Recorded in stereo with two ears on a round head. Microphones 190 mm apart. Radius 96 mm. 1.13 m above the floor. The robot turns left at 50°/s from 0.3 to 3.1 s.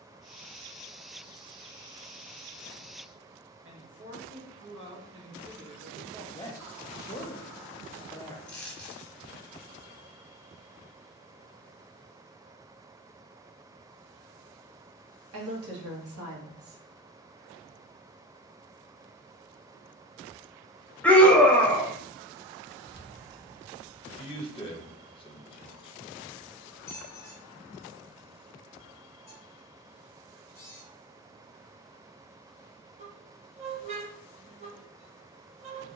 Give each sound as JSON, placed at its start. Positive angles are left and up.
{"t": 3.6, "sound": "a man speaking", "side_deg": -65, "distance_m": 1.3}
{"t": 6.3, "sound": "a man speaking", "side_deg": 15, "distance_m": 0.5}
{"t": 8.5, "sound": "a dropped coin", "side_deg": 5, "distance_m": 1.5}
{"t": 15.3, "sound": "a woman speaking", "side_deg": -80, "distance_m": 1.2}
{"t": 21.0, "sound": "a scream", "side_deg": 5, "distance_m": 0.8}
{"t": 22.8, "sound": "keys jangling", "side_deg": -50, "distance_m": 0.7}
{"t": 24.2, "sound": "a man speaking", "side_deg": 25, "distance_m": 0.8}
{"t": 26.9, "sound": "a squeak", "side_deg": 15, "distance_m": 1.0}
{"t": 33.0, "sound": "a squeak", "side_deg": -35, "distance_m": 0.8}